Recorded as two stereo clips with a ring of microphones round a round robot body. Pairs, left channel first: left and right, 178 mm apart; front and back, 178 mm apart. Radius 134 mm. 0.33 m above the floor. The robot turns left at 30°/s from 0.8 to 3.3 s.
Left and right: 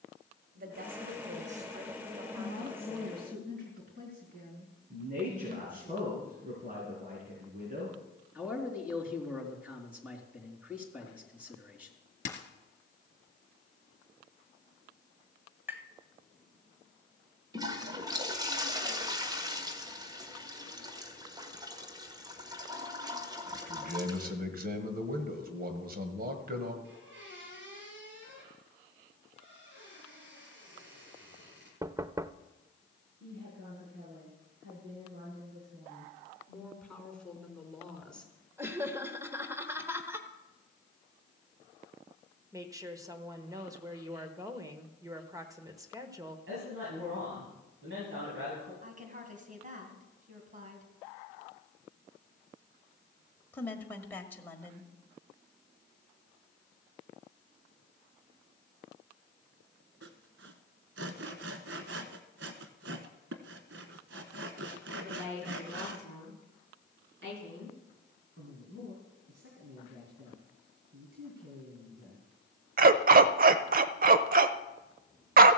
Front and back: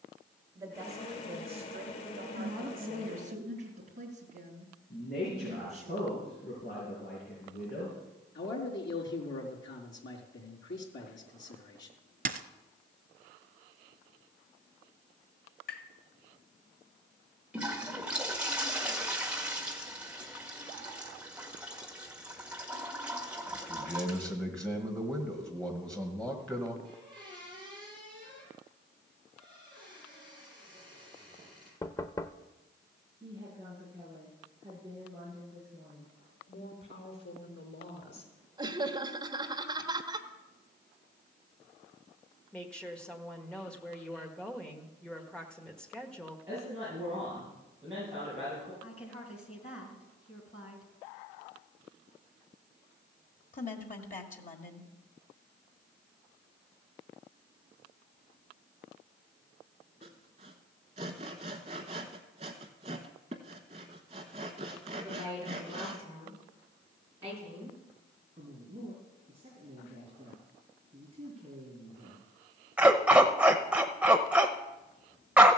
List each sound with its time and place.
0.6 s a woman speaking: 105° right, 1.5 m; by 3.4 s straight behind, 1.5 m
2.4 s a woman speaking: 105° right, 2.5 m; by 5.9 s 130° right, 2.5 m
4.9 s a man speaking: 50° right, 4 m
8.3 s a man speaking: 10° right, 4 m
12.2 s a dropped coin: 150° left, 1.1 m
15.7 s tapping: 15° right, 1.5 m
17.5 s a toilet flushing: 110° right, 1.5 m
23.5 s a man speaking: 85° right, 1.7 m
26.8 s a squeak: 90° right, 5 m
31.8 s knocking: 45° right, 0.5 m
33.2 s a woman speaking: 80° right, 8 m
36.5 s a woman speaking: 5° left, 4 m
38.6 s laughter: 150° right, 1.2 m
42.5 s a woman speaking: 75° right, 1.3 m
46.5 s a man speaking: 95° right, 8 m
48.8 s a woman speaking: 55° right, 3.5 m
53.5 s a woman speaking: 15° left, 1.6 m
60.0 s sawing: 115° right, 0.8 m
65.0 s a woman speaking: 100° right, 5.5 m
68.4 s a man speaking: 115° right, 3 m
72.8 s a dog barking: 100° right, 0.6 m